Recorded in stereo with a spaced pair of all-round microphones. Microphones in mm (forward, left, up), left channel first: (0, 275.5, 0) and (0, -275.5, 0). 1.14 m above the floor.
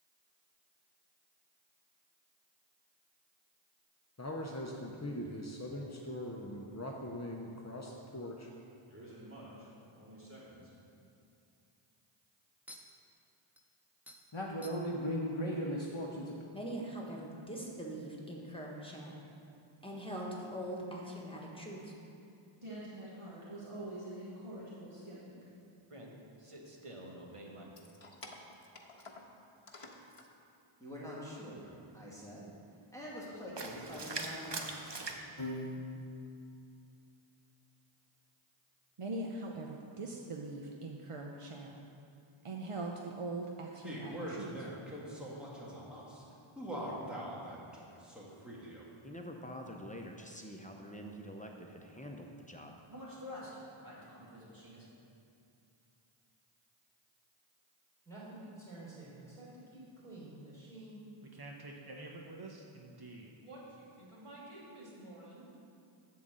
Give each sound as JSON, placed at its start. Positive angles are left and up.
{"t": 4.2, "sound": "a man speaking", "side_deg": 30, "distance_m": 0.6}
{"t": 8.9, "sound": "a man speaking", "side_deg": -25, "distance_m": 2.5}
{"t": 12.7, "sound": "a clink", "side_deg": -5, "distance_m": 0.7}
{"t": 14.3, "sound": "a man speaking", "side_deg": 55, "distance_m": 0.8}
{"t": 16.5, "sound": "a woman speaking", "side_deg": 10, "distance_m": 1.4}
{"t": 22.6, "sound": "a woman speaking", "side_deg": -65, "distance_m": 1.7}
{"t": 25.9, "sound": "a man speaking", "side_deg": -65, "distance_m": 1.3}
{"t": 27.8, "sound": "keys jangling", "side_deg": 70, "distance_m": 0.8}
{"t": 30.8, "sound": "a man speaking", "side_deg": 5, "distance_m": 2.0}
{"t": 33.6, "sound": "a splash", "side_deg": -50, "distance_m": 0.8}
{"t": 35.4, "sound": "a piano", "side_deg": 50, "distance_m": 1.5}
{"t": 39.0, "sound": "a woman speaking", "side_deg": -65, "distance_m": 0.7}
{"t": 43.8, "sound": "a man speaking", "side_deg": 0, "distance_m": 1.9}
{"t": 49.0, "sound": "a man speaking", "side_deg": 15, "distance_m": 0.6}
{"t": 52.9, "sound": "a man speaking", "side_deg": -35, "distance_m": 2.0}
{"t": 58.0, "sound": "a man speaking", "side_deg": 5, "distance_m": 3.5}
{"t": 61.2, "sound": "a man speaking", "side_deg": -45, "distance_m": 0.7}
{"t": 63.4, "sound": "a woman speaking", "side_deg": -65, "distance_m": 2.5}